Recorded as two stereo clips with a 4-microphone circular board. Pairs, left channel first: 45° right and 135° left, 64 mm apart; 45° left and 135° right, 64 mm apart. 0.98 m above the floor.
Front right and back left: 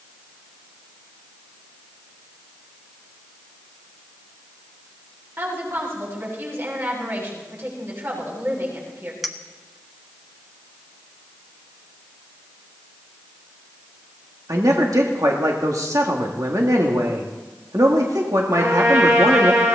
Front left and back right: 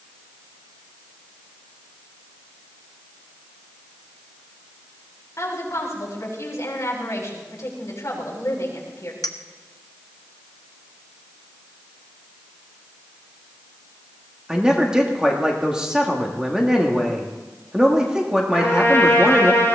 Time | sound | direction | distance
5.4 | a woman speaking | 85° left | 7 m
9.2 | a clink | 50° left | 1.2 m
14.5 | a man speaking | 150° left | 1.9 m
18.5 | a trumpet | 100° left | 7.5 m